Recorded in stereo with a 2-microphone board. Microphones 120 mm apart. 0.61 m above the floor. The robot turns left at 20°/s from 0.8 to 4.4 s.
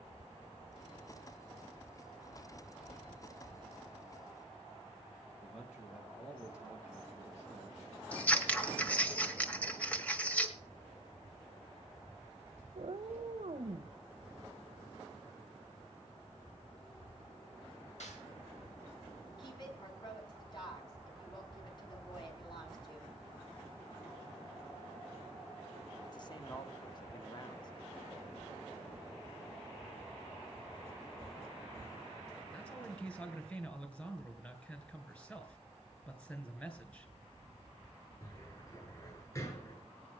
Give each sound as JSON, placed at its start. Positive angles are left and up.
{"t": 5.4, "sound": "a man speaking", "side_deg": 65, "distance_m": 9.0}
{"t": 8.1, "sound": "scissors", "side_deg": 10, "distance_m": 1.6}
{"t": 12.8, "sound": "a cat meowing", "side_deg": -60, "distance_m": 0.9}
{"t": 18.0, "sound": "a snare drum", "side_deg": 75, "distance_m": 6.5}
{"t": 19.4, "sound": "a woman speaking", "side_deg": 40, "distance_m": 5.0}
{"t": 26.1, "sound": "a man speaking", "side_deg": 35, "distance_m": 1.2}
{"t": 32.5, "sound": "a man speaking", "side_deg": 10, "distance_m": 3.5}
{"t": 38.2, "sound": "a cupboard door", "side_deg": 30, "distance_m": 10.0}